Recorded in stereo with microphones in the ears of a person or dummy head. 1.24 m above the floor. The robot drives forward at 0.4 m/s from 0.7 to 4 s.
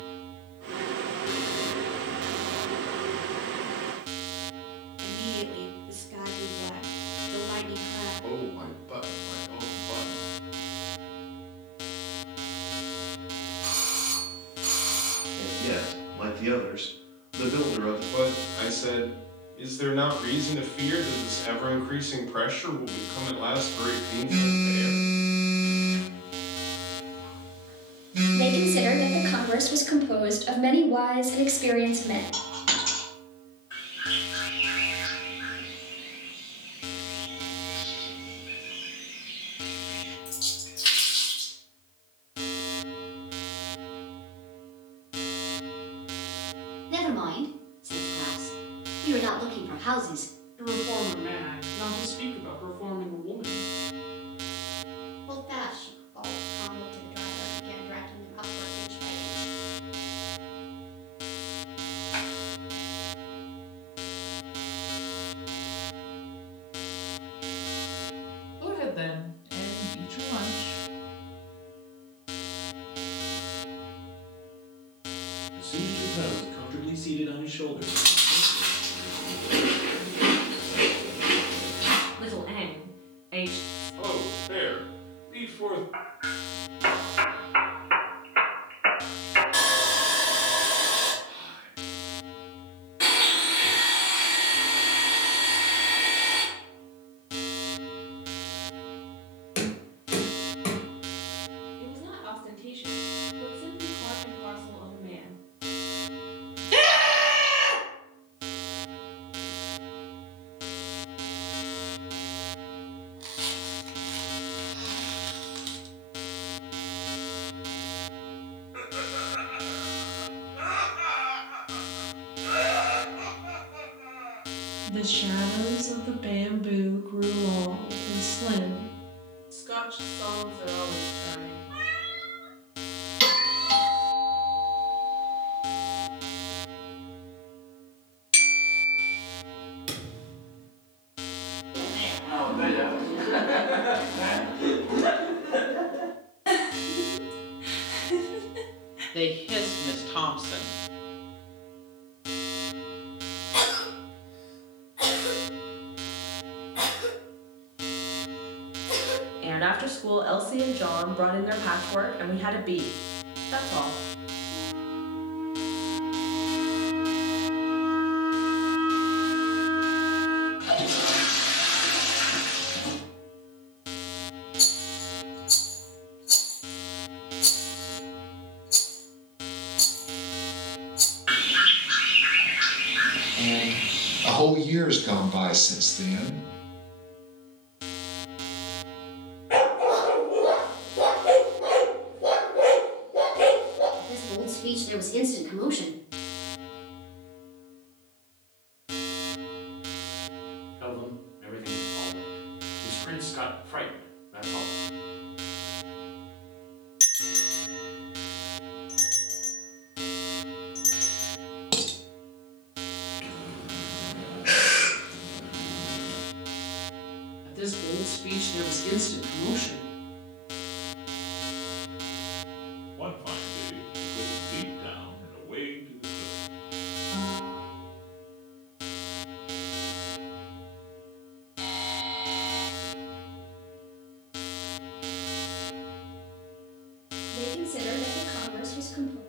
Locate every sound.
5.0 s a woman speaking: 60° right (ahead or behind), 0.7 m
8.2 s a man speaking: 15° left (ahead or behind), 1.3 m
13.6 s a doorbell: 45° right (ahead or behind), 0.6 m
15.4 s a man speaking: 75° right (ahead or behind), 1.3 m
18.1 s a man speaking: centre (ahead or behind), 2 m
24.3 s a phone buzzing: 50° right (ahead or behind), 2.5 m
28.3 s a woman speaking: 60° right (ahead or behind), 1.1 m
32.3 s a dropped coin: 55° right (ahead or behind), 1.0 m
33.7 s a bird: 15° left (ahead or behind), 2.5 m
40.2 s a splash: 25° left (ahead or behind), 1.4 m
46.9 s a woman speaking: 60° right (ahead or behind), 2.5 m
50.6 s a woman speaking: 5° right (ahead or behind), 1.8 m
55.3 s a woman speaking: 25° left (ahead or behind), 1.2 m
62.1 s a clap: 85° right, 1.3 m
68.6 s a woman speaking: 60° left (ahead or behind), 0.8 m
75.6 s a man speaking: 40° left (ahead or behind), 2 m
77.9 s chewing: 45° right (ahead or behind), 1.0 m
82.2 s a woman speaking: 25° right (ahead or behind), 0.7 m
84.0 s a man speaking: 10° left (ahead or behind), 1.9 m
85.9 s hammering: 60° right (ahead or behind), 1.3 m
89.5 s sawing: 10° left (ahead or behind), 1.1 m
91.2 s whispering: 50° right (ahead or behind), 0.9 m
93.0 s a blender: 15° left (ahead or behind), 2.5 m
99.6 s knocking: 30° left (ahead or behind), 1.1 m
101.8 s a woman speaking: 35° right (ahead or behind), 0.7 m
106.7 s a scream: 50° right (ahead or behind), 2 m
113.2 s a squeak: 60° right (ahead or behind), 0.8 m
118.7 s laughter: 15° right (ahead or behind), 0.9 m
124.9 s a woman speaking: 35° right (ahead or behind), 0.9 m
129.5 s a woman speaking: 30° right (ahead or behind), 1.5 m
131.7 s a cat meowing: 45° right (ahead or behind), 1.5 m
133.2 s a doorbell: 35° right (ahead or behind), 1.7 m
138.3 s a bell: 25° left (ahead or behind), 1.2 m
139.9 s a thud: 30° right (ahead or behind), 1.5 m
141.7 s laughter: 10° left (ahead or behind), 1.5 m
146.5 s a giggle: 40° left (ahead or behind), 2 m
149.1 s a woman speaking: centre (ahead or behind), 0.6 m
153.5 s a cough: 25° left (ahead or behind), 1.0 m
159.4 s a woman speaking: 65° right (ahead or behind), 0.8 m
164.5 s a flute: 50° right (ahead or behind), 2 m
170.6 s a toilet flushing: 65° left (ahead or behind), 0.6 m
174.6 s a rattle: 45° left (ahead or behind), 0.9 m
181.3 s a bird: 5° right (ahead or behind), 0.6 m
183.4 s a man speaking: 30° right (ahead or behind), 1.1 m
189.5 s a dog barking: 45° left (ahead or behind), 1.6 m
194.0 s a woman speaking: 15° left (ahead or behind), 1.4 m
200.8 s a man speaking: 40° left (ahead or behind), 2.5 m
207.0 s a doorbell: centre (ahead or behind), 1.8 m
211.7 s dishes clattering: centre (ahead or behind), 0.6 m
213.2 s breathing: 40° left (ahead or behind), 0.8 m
217.4 s a woman speaking: 50° left (ahead or behind), 1.8 m
223.0 s a man speaking: 30° right (ahead or behind), 1.2 m
227.1 s a piano: 30° right (ahead or behind), 1.2 m
231.6 s a buzzer: 30° left (ahead or behind), 2 m
237.3 s a woman speaking: 10° left (ahead or behind), 0.8 m